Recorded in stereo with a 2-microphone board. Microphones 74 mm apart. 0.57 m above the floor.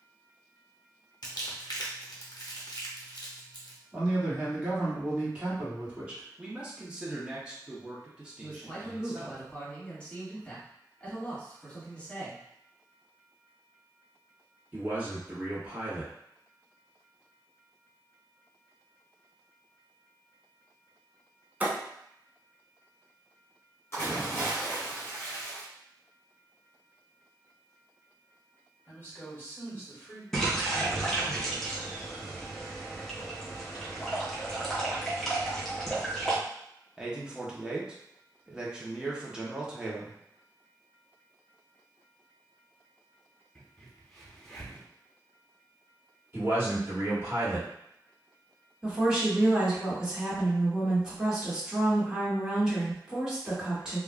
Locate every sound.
1.2 s crumpling: 60° left (ahead or behind), 0.7 m
3.9 s a man speaking: 15° right (ahead or behind), 1.4 m
6.4 s a man speaking: 10° right (ahead or behind), 0.7 m
8.4 s a man speaking: 15° left (ahead or behind), 1.5 m
14.7 s a man speaking: 25° right (ahead or behind), 1.2 m
21.6 s a thud: 25° right (ahead or behind), 0.7 m
23.9 s a splash: 35° left (ahead or behind), 1.9 m
28.9 s a woman speaking: 25° left (ahead or behind), 1.6 m
30.3 s a splash: 5° left (ahead or behind), 0.8 m
37.0 s a man speaking: 10° right (ahead or behind), 0.6 m
43.5 s a crack: 5° left (ahead or behind), 1.1 m
46.3 s a man speaking: 35° right (ahead or behind), 1.4 m
48.8 s a woman speaking: 10° right (ahead or behind), 1.4 m